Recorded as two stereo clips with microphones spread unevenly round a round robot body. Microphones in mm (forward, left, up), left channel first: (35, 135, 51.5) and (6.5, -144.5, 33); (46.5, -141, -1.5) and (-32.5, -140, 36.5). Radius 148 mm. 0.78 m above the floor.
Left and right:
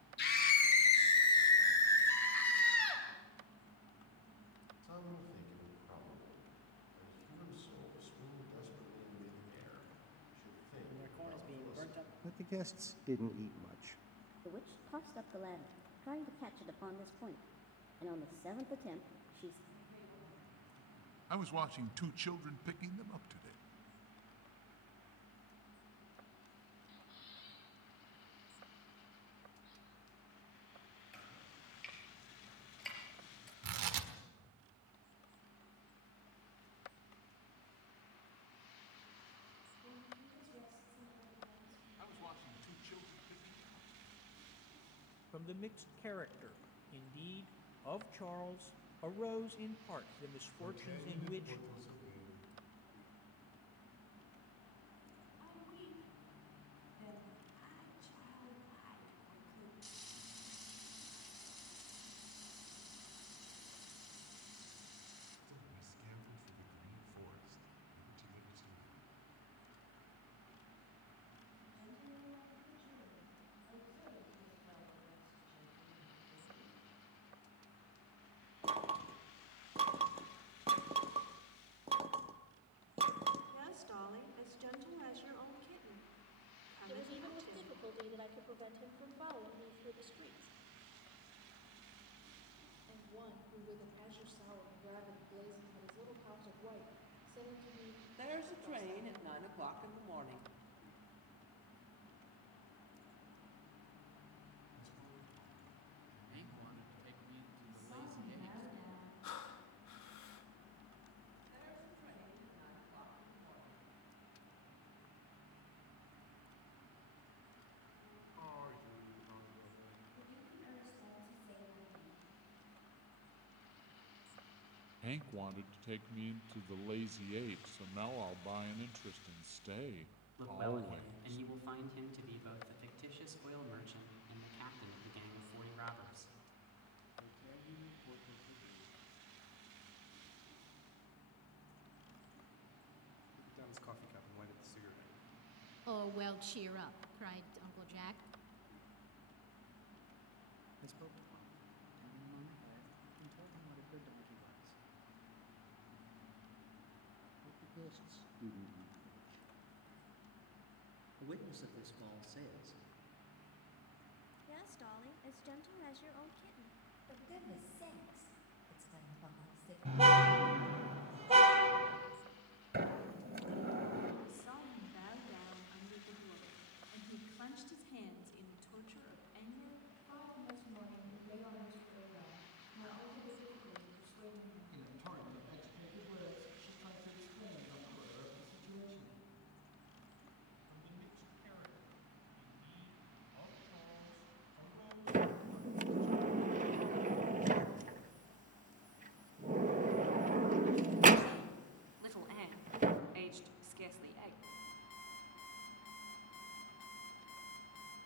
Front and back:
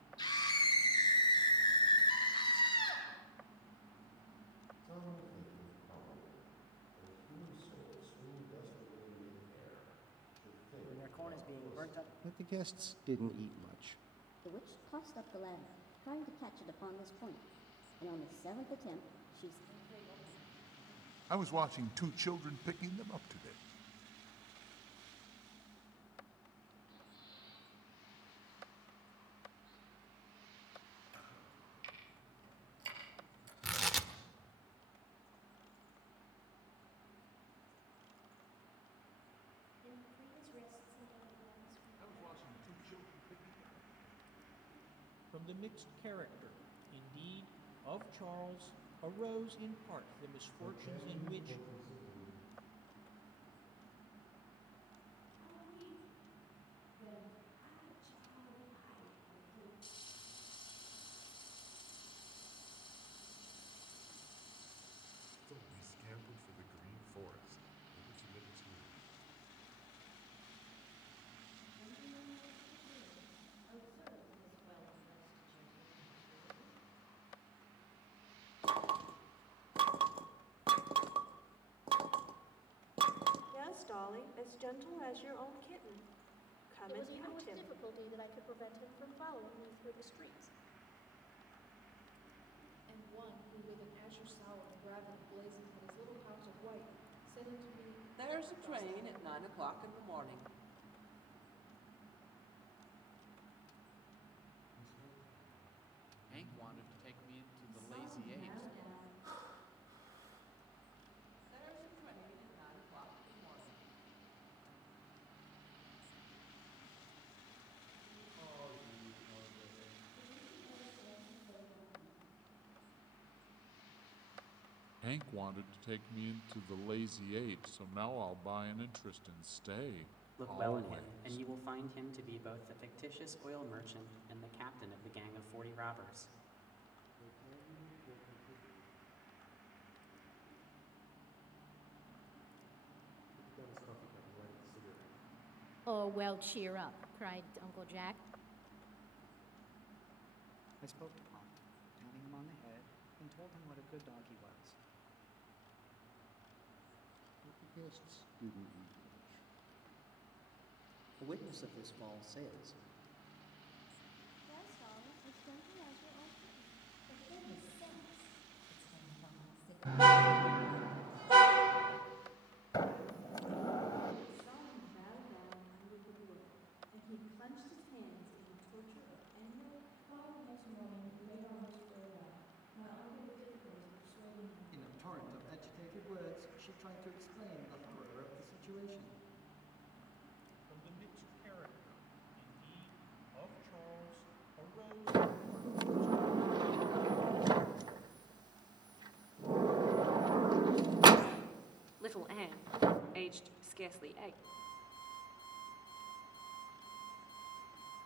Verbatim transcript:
Tom would think of probably that human souls still desperately need air should think and their corn is being burnt up. But the guests didn't eat much. The witch tossed up the ladder, trying to catch it upon this point. And on the seventh attempt, she said, I was watching two children picking them up today. From the mixed character, indeed, of Charles arose in part the misfortunes in which So we scampered for the green forest, liberty, liberty. Dolly, as gentle as your own kitten. Come and touch him. It was with difficulty that I could prevent him from following me through the streets. And one who, with an azure sour and raven blazing on his little house of white, said to me, there's a train at nine o'clock in the morning. Hank wanted to take me to the Lazy Apes. There's a train at nine o'clock. Hank wanted to take me into the Lazy Eight, so now I'll buy an interest and stay. Look always. Well at him, and you will find him to be both the fictitious oil merchant and the captain of the gang of forty robbers. Down his coffee cup and lighted the cigarette. Oh, well, cheer up, cried Uncle Jack. I spoke to Pop, patting him on the head, and told him what a good dog he was. But the guests didn't eat much. A witness of this fall says, yes, darling, as gentle as your own kitten. For goodness sakes, it's been five, six. Solomon bowed down under the wood, and he clenched his hands in the torture of anger. Father this morning lay on his shoulder. Now all the difficulty persuading him. In a torrent of agitated words, she tried to explain the horror of the situation. From the mixed character, indeed, of Charles arose. Little Anne, aged scarcely eight.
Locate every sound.
0.2 s a scream: 30° left, 1.7 m; by 3.0 s 5° right, 4 m
4.8 s a man speaking: 70° left, 5.5 m
10.9 s a man speaking: 35° right, 2 m
12.2 s a man speaking: 165° right, 0.6 m
14.4 s a woman speaking: 15° right, 1.2 m
19.7 s a man speaking: 130° right, 4 m
21.3 s a man speaking: 115° right, 0.6 m
26.9 s a squeak: 100° left, 6 m
31.1 s chopping: 170° left, 4.5 m
33.6 s tearing paper: 90° right, 1.6 m
39.8 s a woman speaking: 175° right, 9.5 m
42.0 s a man speaking: 85° left, 2.5 m
45.3 s a man speaking: 165° left, 0.9 m
50.6 s a man speaking: 100° left, 3 m
55.4 s a woman speaking: 115° left, 6.5 m
59.8 s frying: 5° right, 3.5 m
65.5 s a man speaking: 115° right, 2.5 m
71.8 s a woman speaking: straight behind, 7 m
78.6 s knocking: 165° right, 0.8 m
83.5 s a woman speaking: 60° right, 3 m
86.9 s a woman speaking: 25° right, 3 m
92.9 s a woman speaking: 170° right, 4 m
98.2 s a woman speaking: 160° right, 1.9 m
104.8 s a man speaking: 110° left, 5 m
106.3 s a man speaking: 65° right, 2.0 m
107.7 s a woman speaking: 175° right, 7.5 m
109.2 s breathing: 100° left, 1.6 m
111.5 s a woman speaking: 160° right, 7 m
118.0 s a man speaking: 120° left, 2.5 m
120.2 s a woman speaking: 55° left, 7 m
125.0 s a man speaking: 150° right, 0.5 m
130.4 s a man speaking: 115° right, 2.5 m
137.2 s a man speaking: 105° left, 1.7 m
143.4 s a man speaking: 105° left, 1.8 m
145.9 s a woman speaking: 95° right, 0.9 m
150.8 s a man speaking: 75° right, 1.3 m
157.4 s a man speaking: 160° right, 0.9 m
161.2 s a man speaking: 135° right, 1.9 m
164.5 s a woman speaking: 30° left, 1.3 m
167.1 s a woman speaking: 5° left, 3.5 m
169.8 s a car horn: 165° right, 3 m
172.7 s a sliding door: 40° right, 3 m
174.2 s a woman speaking: 55° left, 3 m
179.9 s a woman speaking: 130° left, 9.5 m
184.7 s a man speaking: 135° right, 7 m
190.7 s a man speaking: 115° right, 4 m
195.1 s a sliding door: 135° right, 0.8 m
202.0 s a woman speaking: 95° right, 1.9 m
204.4 s an alarm clock: 70° left, 6.5 m